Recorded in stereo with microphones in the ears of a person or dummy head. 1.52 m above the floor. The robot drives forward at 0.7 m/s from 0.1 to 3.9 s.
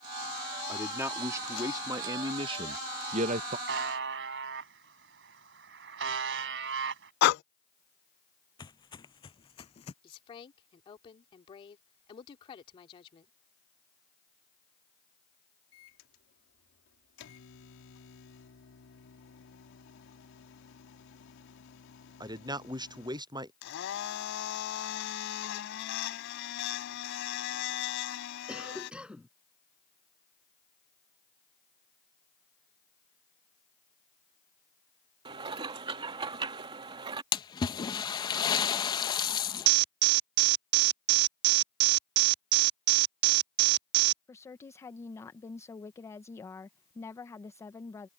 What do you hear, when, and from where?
0.7 s a man speaking: 20° right (ahead or behind); by 3.6 s 50° right (ahead or behind)
3.7 s a buzzer: 75° right (ahead or behind)
7.2 s breathing: 65° left (ahead or behind)
8.6 s footsteps: 25° left (ahead or behind); by 9.9 s 35° left (ahead or behind)
10.0 s a woman speaking: 30° left (ahead or behind)
15.7 s a microwave: 80° left
22.2 s a man speaking: 20° right (ahead or behind)
23.6 s a blender: 75° left (ahead or behind)
28.5 s a cough: 5° right (ahead or behind)
35.2 s dishes clattering: 25° right (ahead or behind)
37.3 s a splash: 25° left (ahead or behind)
39.7 s an alarm: 65° right (ahead or behind)
44.3 s a woman speaking: 20° left (ahead or behind)